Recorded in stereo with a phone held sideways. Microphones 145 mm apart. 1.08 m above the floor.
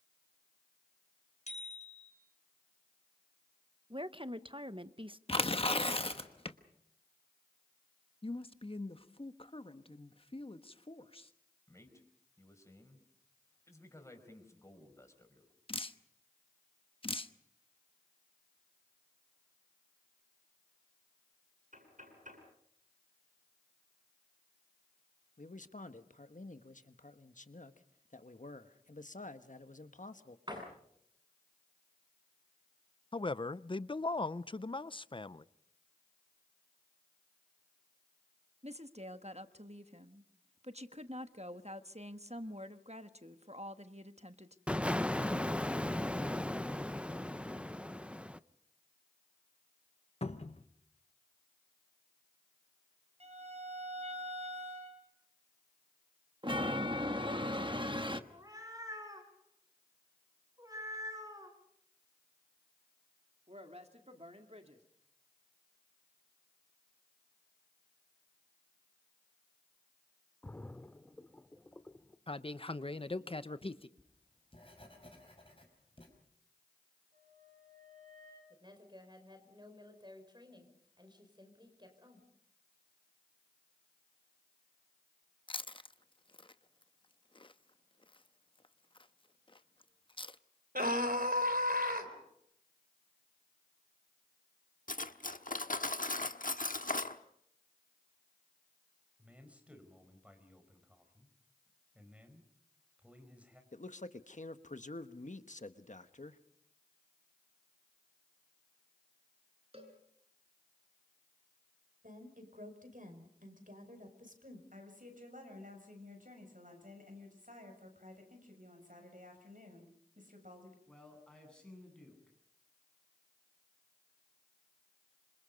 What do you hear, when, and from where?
1.5 s a bicycle bell: 50° left (ahead or behind), 9 m
3.9 s a woman speaking: 35° right (ahead or behind), 0.8 m
5.3 s tearing paper: 40° left (ahead or behind), 1.2 m
8.2 s a woman speaking: 40° left (ahead or behind), 1.4 m
11.7 s a man speaking: 20° left (ahead or behind), 5 m
15.7 s dripping: 40° left (ahead or behind), 1.0 m
21.7 s knocking: 65° right (ahead or behind), 8 m
25.4 s a man speaking: 60° left (ahead or behind), 1.3 m
30.5 s a door slam: 30° right (ahead or behind), 8 m
33.1 s a man speaking: 35° left (ahead or behind), 0.5 m
38.6 s a woman speaking: 50° right (ahead or behind), 1.3 m
44.7 s an explosion: 10° right (ahead or behind), 0.6 m
50.2 s a cupboard door: 45° left (ahead or behind), 1.2 m
53.2 s a violin: 45° right (ahead or behind), 4.5 m
56.4 s a chime: 35° right (ahead or behind), 1.1 m
58.3 s a cat meowing: 25° right (ahead or behind), 4 m
63.5 s a man speaking: 45° right (ahead or behind), 2 m
70.4 s a splash: 10° left (ahead or behind), 1.1 m
72.3 s a man speaking: 40° left (ahead or behind), 1.0 m
74.0 s writing: 40° left (ahead or behind), 5.5 m
77.1 s a flute: 75° right (ahead or behind), 8.5 m
78.5 s a woman speaking: 30° right (ahead or behind), 5.5 m
85.5 s chewing: 35° left (ahead or behind), 0.6 m
90.8 s a scream: 90° right, 3.5 m
94.9 s cutlery clinking: 65° left (ahead or behind), 1.1 m
99.2 s a man speaking: 10° right (ahead or behind), 5 m
103.7 s a man speaking: 60° left (ahead or behind), 1.2 m
109.7 s a cowbell: 40° right (ahead or behind), 5.5 m
112.0 s a woman speaking: 70° right (ahead or behind), 5 m
114.7 s a woman speaking: 65° right (ahead or behind), 7 m
120.9 s a man speaking: 5° left (ahead or behind), 9 m